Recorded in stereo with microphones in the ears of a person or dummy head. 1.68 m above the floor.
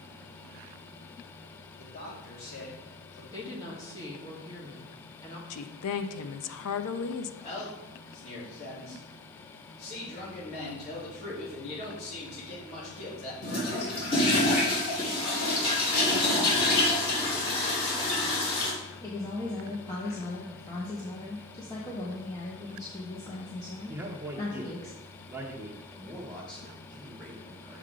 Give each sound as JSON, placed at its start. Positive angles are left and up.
{"t": 1.8, "sound": "a man speaking", "side_deg": 75, "distance_m": 3.0}
{"t": 3.3, "sound": "a woman speaking", "side_deg": 20, "distance_m": 1.9}
{"t": 5.5, "sound": "a woman speaking", "side_deg": 75, "distance_m": 0.7}
{"t": 7.4, "sound": "a man speaking", "side_deg": 40, "distance_m": 3.5}
{"t": 13.4, "sound": "a toilet flushing", "side_deg": 30, "distance_m": 3.5}
{"t": 19.0, "sound": "a woman speaking", "side_deg": 20, "distance_m": 1.2}
{"t": 23.9, "sound": "a man speaking", "side_deg": -10, "distance_m": 0.8}
{"t": 25.9, "sound": "a man speaking", "side_deg": 5, "distance_m": 2.5}